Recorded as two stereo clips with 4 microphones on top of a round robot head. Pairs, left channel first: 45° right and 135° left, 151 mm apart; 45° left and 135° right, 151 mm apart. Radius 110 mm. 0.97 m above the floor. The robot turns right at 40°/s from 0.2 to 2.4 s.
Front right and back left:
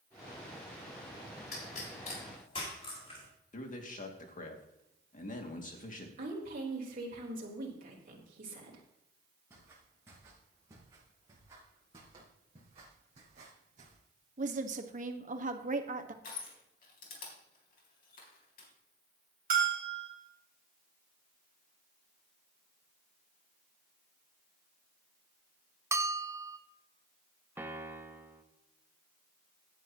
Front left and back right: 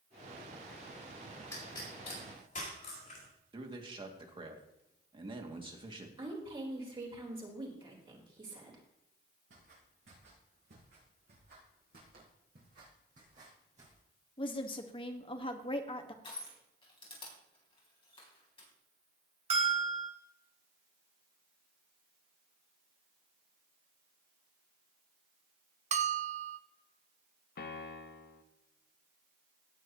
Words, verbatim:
Through this shut the crib, and then when sufficient... I am paying you three pounds a week, I think, he said. Wisdom supreme, oh how great art thou...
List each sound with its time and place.
1.5 s a pop: 30° right, 5.5 m; by 3.3 s 10° left, 5.5 m
3.5 s a man speaking: 80° right, 2.5 m
6.2 s a woman speaking: 165° left, 4 m
9.5 s footsteps: 155° right, 6.5 m; by 14.0 s 175° left, 3.5 m
14.4 s a woman speaking: 100° left, 1.5 m
16.2 s crushing: 15° right, 4 m
19.5 s a bell: 170° left, 2.5 m
25.9 s a bell: 160° right, 0.8 m
27.6 s a piano: 60° left, 1.0 m